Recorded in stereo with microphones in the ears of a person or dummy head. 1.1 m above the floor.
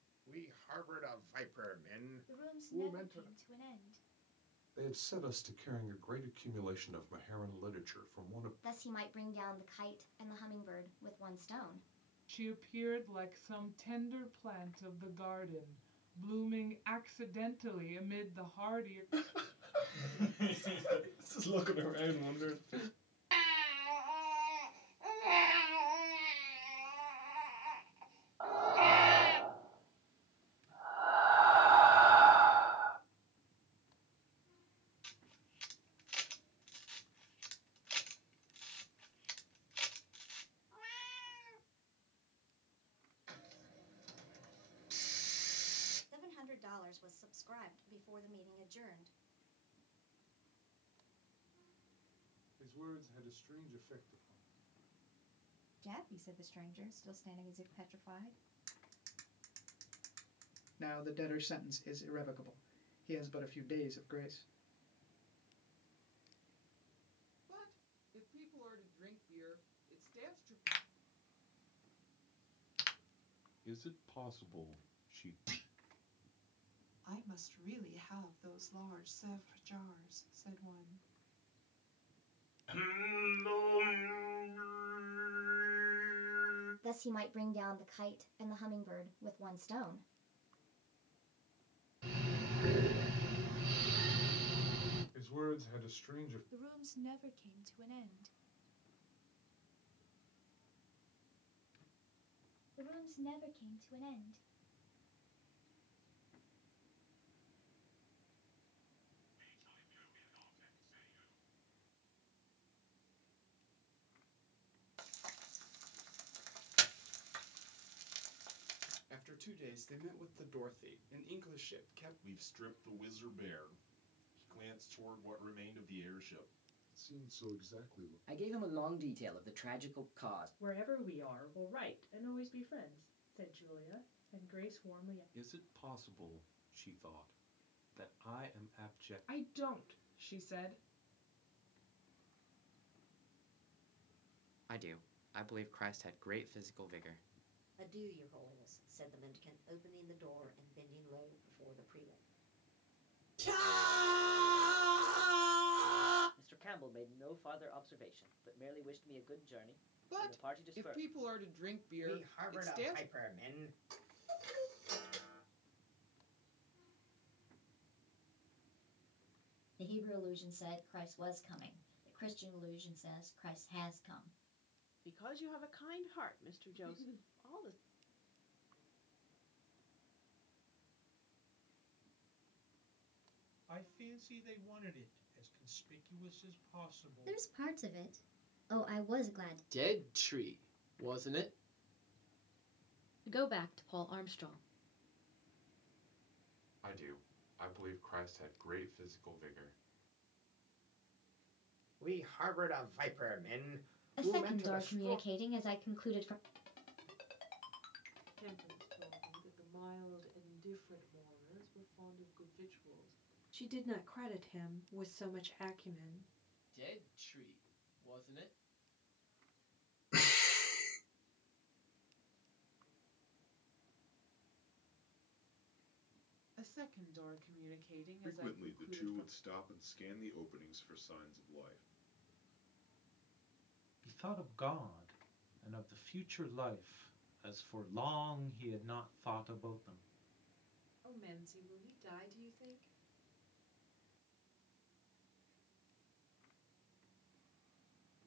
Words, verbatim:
We harbored a viper, men. The rooms Who never came to an end. They had set us to carrying a great accumulation of Maharan literature from one of... Thus he might bring down the kite and the hummingbird with one stone. She appeared like some tender plant of the garden, blooming accidentally amid the hardier... Just looking around wondering... seven hundred dollars was subscribed before the meeting adjourned. His words had a strange effect upon me. Jappy, said the stranger, still standing as if petrified. Now the debtor's sentence is irrevocable. He has but a few days of grace. But if people are to drink beer, it stands to... Is it possible she... I must really have those large Sèvres jars, said one. Thus he might bring down the kite and the hummingbird with one stone. His words had a strange... The rooms never came to an end. The rooms never came to an end. After two days, they met with the Dorothy, an English ship kept... We've stripped the Whizzer bare. He glanced toward what remained of the airship. It seemed so exactly... I gave him a long detail of the tragical cause. Wherever we are, we'll write and always be friends, said Julia, and Grace warmly... Is it possible, she thought, that I am abject... I don't, she said. I do. I believe Christ had great physical vigor. Adieu, your holiness, said the mendicant, opening the door and bending low before the prelate. Mister Campbell made no farther observation, but merely wished me a good journey. But the party if people are to drink beer, we harbored a viper, men. The Hebrew allusion said Christ was coming. The Christian allusion says Christ has come. Because you have a kind heart, Mister Joseph. All the... I fancy they wanted it as conspicuous as possible. There's parts of it. Oh, I was glad. Dead tree, wasn't it? Go back to Paul Armstrong. I do. I believe Christ had great physical vigor. We harbored a viper, men. A second door communicating as I concluded from... Temperance told me that the mild and indifferent mourners were fond of good victuals. She did not credit him with so much acumen. Dead tree, wasn't it? A second door communicating as I concluded... Frequently, the two would stop and scan the openings for signs of life. He thought of God and of the future life, as for long he had not thought about them. Oh, Menzie, will he die, do you think?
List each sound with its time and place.
0.3 s a man speaking: 40° right (ahead or behind), 1.0 m; by 3.3 s 25° right (ahead or behind), 0.9 m
2.3 s a woman speaking: 60° left (ahead or behind), 1.1 m
4.8 s a man speaking: 70° right (ahead or behind), 1.3 m
8.6 s a woman speaking: 70° left (ahead or behind), 1.0 m
12.3 s a woman speaking: 65° right (ahead or behind), 1.5 m
19.1 s laughter: 20° left (ahead or behind), 0.9 m
23.3 s a baby crying: 35° right (ahead or behind), 1.1 m
28.4 s breathing: 20° right (ahead or behind), 0.8 m
35.0 s a camera shutter: 5° left (ahead or behind), 0.6 m
40.7 s a cat meowing: centre (ahead or behind), 1.0 m
43.3 s a hiss: 55° right (ahead or behind), 1.5 m
46.1 s a woman speaking: 70° right (ahead or behind), 1.3 m
52.6 s a man speaking: 65° right (ahead or behind), 1.2 m
55.8 s a woman speaking: 15° right (ahead or behind), 1.1 m
58.7 s cutlery clinking: 70° right (ahead or behind), 1.2 m
60.8 s a man speaking: 45° left (ahead or behind), 0.9 m
67.5 s a woman speaking: 65° right (ahead or behind), 1.0 m
70.7 s a pop: 55° left (ahead or behind), 0.7 m
73.7 s a man speaking: 20° left (ahead or behind), 0.5 m
75.5 s a clunk: 15° right (ahead or behind), 0.8 m
77.0 s a woman speaking: 85° right, 1.4 m
82.7 s singing: 50° left (ahead or behind), 1.4 m
86.8 s a woman speaking: 35° right (ahead or behind), 0.6 m
92.0 s breathing: 60° right (ahead or behind), 1.6 m
95.1 s a man speaking: 70° left (ahead or behind), 1.3 m
96.5 s a woman speaking: 80° right, 0.6 m
102.8 s a woman speaking: 45° left (ahead or behind), 1.1 m
109.4 s whispering: 60° right (ahead or behind), 1.3 m
115.0 s frying: 60° right (ahead or behind), 0.8 m
119.1 s a man speaking: 45° right (ahead or behind), 1.0 m
122.2 s a man speaking: 45° right (ahead or behind), 1.4 m
126.9 s a man speaking: 80° right, 1.3 m
128.3 s a man speaking: 40° right (ahead or behind), 0.8 m
130.6 s a woman speaking: 75° left (ahead or behind), 1.2 m
135.3 s a man speaking: 10° right (ahead or behind), 0.6 m
139.3 s a woman speaking: 60° left (ahead or behind), 1.6 m
144.7 s a man speaking: 50° right (ahead or behind), 0.5 m
147.8 s a woman speaking: 45° right (ahead or behind), 1.1 m
153.4 s a scream: 60° right (ahead or behind), 1.4 m
156.4 s a man speaking: 5° left (ahead or behind), 0.6 m
160.1 s a woman speaking: 35° right (ahead or behind), 0.7 m
162.0 s a man speaking: 55° right (ahead or behind), 1.5 m
163.9 s a chime: 55° right (ahead or behind), 1.2 m
169.8 s a woman speaking: 40° left (ahead or behind), 1.3 m
175.1 s a woman speaking: 25° left (ahead or behind), 0.6 m
176.7 s a giggle: 60° left (ahead or behind), 1.2 m
183.7 s a man speaking: 60° right (ahead or behind), 1.5 m
187.3 s a woman speaking: 40° right (ahead or behind), 0.7 m
189.7 s a woman speaking: 15° right (ahead or behind), 0.6 m
193.3 s a woman speaking: 25° left (ahead or behind), 0.6 m
196.8 s a man speaking: 65° right (ahead or behind), 1.2 m
202.0 s a man speaking: 35° right (ahead or behind), 0.8 m
204.2 s a woman speaking: 30° left (ahead or behind), 1.0 m
206.4 s a ringtone: 50° left (ahead or behind), 1.3 m
208.4 s a woman speaking: 75° right (ahead or behind), 1.2 m
213.5 s a woman speaking: centre (ahead or behind), 0.7 m
216.7 s a woman speaking: 45° left (ahead or behind), 1.2 m
220.1 s breathing: 50° left (ahead or behind), 0.7 m
226.6 s a woman speaking: 60° right (ahead or behind), 1.0 m
228.2 s a man speaking: 50° left (ahead or behind), 1.0 m
234.1 s a man speaking: 10° right (ahead or behind), 1.0 m
241.0 s a woman speaking: 55° right (ahead or behind), 1.2 m